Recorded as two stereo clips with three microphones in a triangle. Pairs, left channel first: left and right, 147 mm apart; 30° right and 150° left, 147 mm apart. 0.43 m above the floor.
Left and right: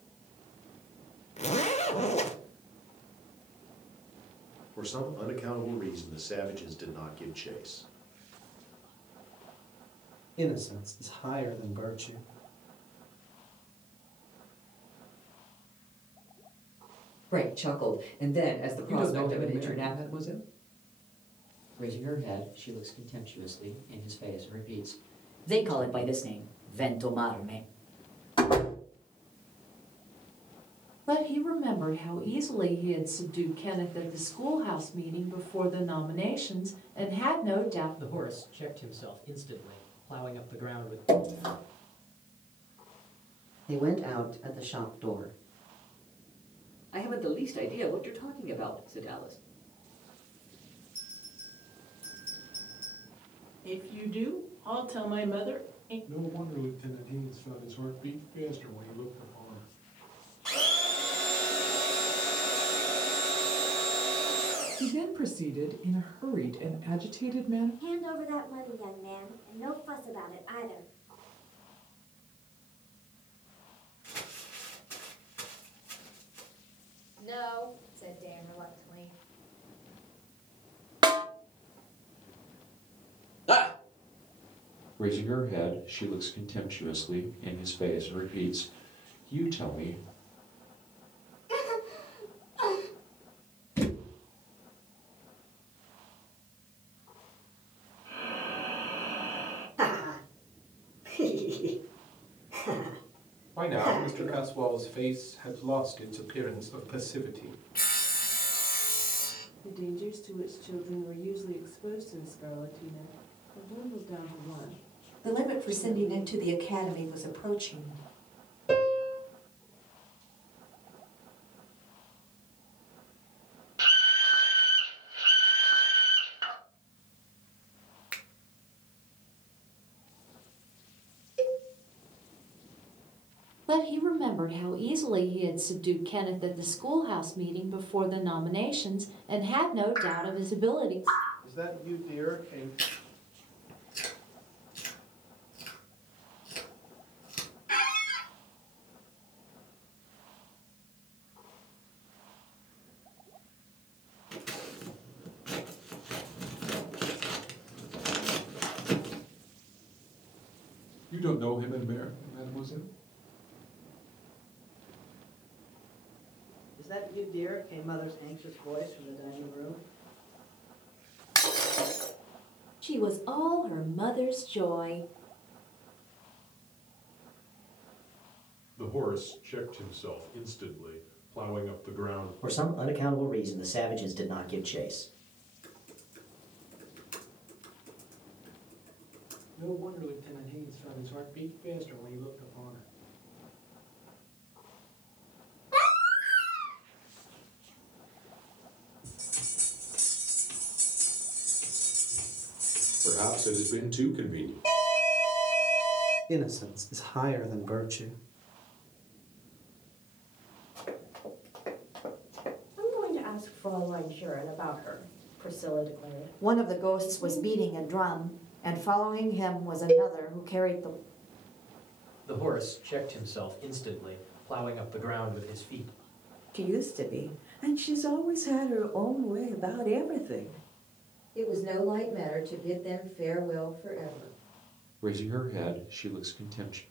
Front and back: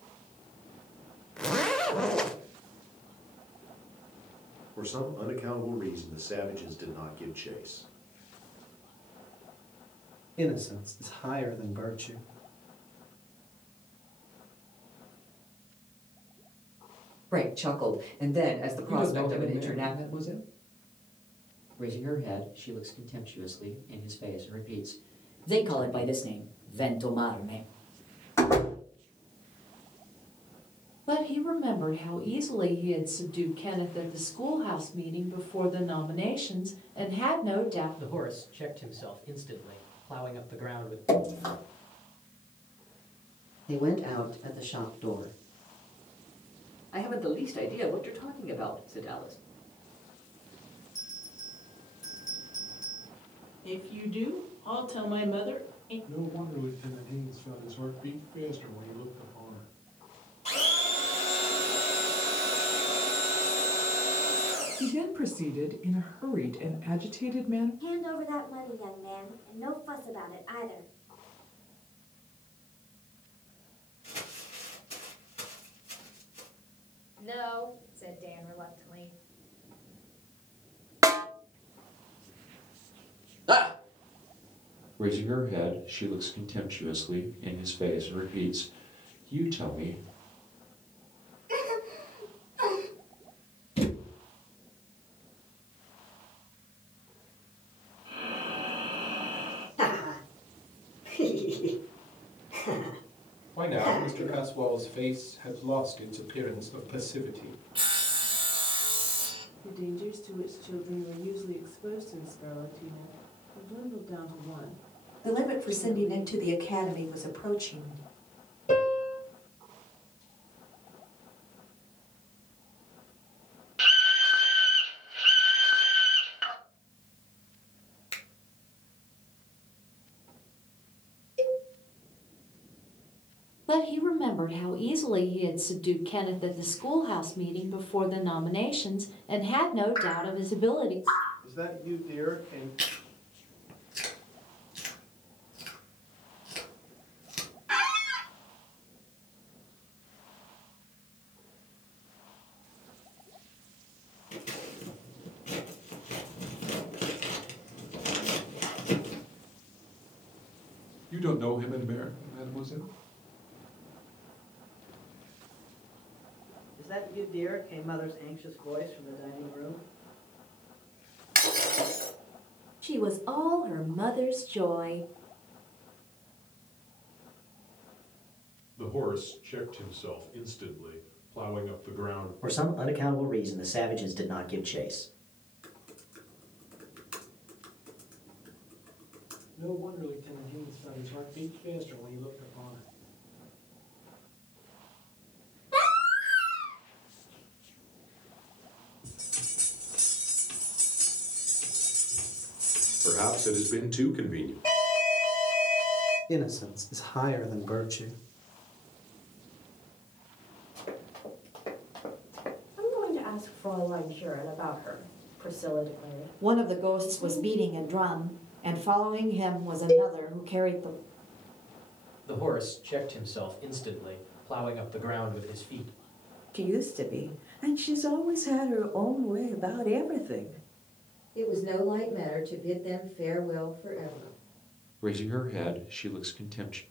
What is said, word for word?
For some unaccountable reason, the savages did not give chase. Innocence is higher than virtue. Frank chuckled, and then, as the prospect of an international... was it? Raising her head, she looks contemptuously in his face and repeats, "They call it by this name, Ventomarme." But he remembered how easily he had subdued Kenneth at the schoolhouse meeting before the nominations, and had no doubt... The horse checked himself instantly, plowing up the ground with... They went out at the shop door. "I haven't the least idea what you're talking about," said Alice. "If you do, I'll tell my mother." No wonder Lieutenant Haynes felt his heart beat faster when he looked upon her. He then proceeded in a hurried and agitated manner. "Hand over that money, young man, and no fuss about it either." "No," said Dan reluctantly. Ah! Raising her head, she looks contemptuously in his face and repeats, "You tell me." By now, Mister Caswell's face had lost its appearance of passivity. The dangers to which children were usually exposed in Scarlatina had dwindled down to one. The limit for sending into the academy was approaching. But he remembered how easily he had subdued Kenneth at the schoolhouse meeting before the nominations, and had no doubt of his abilities. "Is that you, dear?" And "You don't know him and Mare, mademoiselle?" "Is that you, dear?" came Mother's anxious voice from the dining room. She was all her mother's joy. The horse checked himself instantly, plowing up the ground. For some unaccountable reason, the savages did not give chase. No wonder Lieutenant Haynes felt his heart beat faster when he looked upon her. Perhaps it has been too convenient. Innocence is higher than virtue. "I'm going to ask Fräulein Huron about her," Priscilla declared. One of the ghosts was beating a drum, and following him was another who carried the... The horse checked himself instantly, plowing up the ground with his feet. "She used to be, and she's always had her own way about everything." It was no light matter to bid them farewell forever. Raising her head, she looks contemptuous.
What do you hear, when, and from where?
1.4 s a zipper: 55° left, 0.5 m
4.8 s a man speaking: straight behind, 1.1 m
10.4 s a man speaking: 50° left, 2.5 m
17.3 s a woman speaking: 60° left, 2.0 m
18.9 s a man speaking: straight ahead, 1.8 m
21.8 s a man speaking: 15° left, 3 m
25.5 s a man speaking: 10° left, 1.3 m
28.4 s a door slam: 40° left, 1.9 m
31.1 s a woman speaking: 20° left, 2.5 m
38.0 s a man speaking: 50° left, 2.5 m
41.1 s dripping: 35° left, 2.5 m
43.7 s a man speaking: 10° right, 2 m
46.9 s a man speaking: 40° left, 3.5 m
51.0 s a bell: 35° left, 3 m
53.6 s a woman speaking: 15° right, 1.7 m
56.1 s a man speaking: 30° left, 2.5 m
60.5 s a blender: 5° left, 1.9 m
64.8 s a woman speaking: 140° right, 1.5 m
67.8 s a woman speaking: 30° left, 3.5 m
74.0 s crumpling: 15° left, 3 m
77.2 s a woman speaking: 40° left, 1.3 m
81.0 s a snare drum: 145° right, 0.7 m
83.5 s a shout: 105° left, 1.0 m
85.0 s a man speaking: 120° left, 1.1 m
91.5 s a gasp: 140° left, 1.2 m
93.8 s a thud: 15° left, 1.8 m
98.0 s breathing: 140° left, 1.2 m
99.8 s laughter: 25° right, 1.0 m
103.6 s a man speaking: 5° left, 2.5 m
107.8 s sawing: 95° left, 0.6 m
109.6 s a woman speaking: 25° left, 3 m
115.2 s a woman speaking: 35° left, 3 m
118.7 s a piano: 5° left, 2.5 m
123.8 s a scream: 125° right, 0.8 m
128.1 s a finger snap: 15° right, 0.9 m
131.4 s a cowbell: 175° right, 0.6 m
133.7 s a woman speaking: 55° right, 1.0 m
139.9 s dripping: 25° left, 2.5 m
141.4 s a man speaking: 30° left, 2 m
142.8 s chewing: 65° left, 1.9 m
147.7 s a squeak: 65° left, 0.7 m
154.3 s scissors: straight ahead, 1.3 m
161.1 s a man speaking: 65° left, 1.3 m
166.8 s a man speaking: 40° left, 1.1 m
171.3 s breaking glass: 155° left, 1.3 m
172.8 s a woman speaking: 85° left, 0.9 m
178.8 s a man speaking: 20° left, 2.5 m
182.4 s a man speaking: 45° left, 3.5 m
185.6 s typing on a keyboard: 65° left, 2 m
189.6 s a man speaking: 10° left, 2.5 m
195.7 s a baby crying: 25° left, 3 m
199.0 s a bell: 135° right, 1.4 m
203.0 s a man speaking: 110° right, 1.1 m
204.6 s an alarm: 90° right, 2.5 m
206.3 s a man speaking: 55° right, 0.8 m
210.8 s running footsteps: 10° left, 3 m; by 212.6 s 55° left, 1.3 m
212.8 s a woman speaking: 35° left, 1.9 m
216.4 s a woman speaking: 145° left, 1.0 m
219.9 s a cowbell: 25° right, 0.8 m
222.3 s a man speaking: 25° left, 2 m
226.5 s a woman speaking: 150° right, 0.8 m
231.3 s a woman speaking: 5° left, 1.8 m
235.0 s a man speaking: 110° right, 0.8 m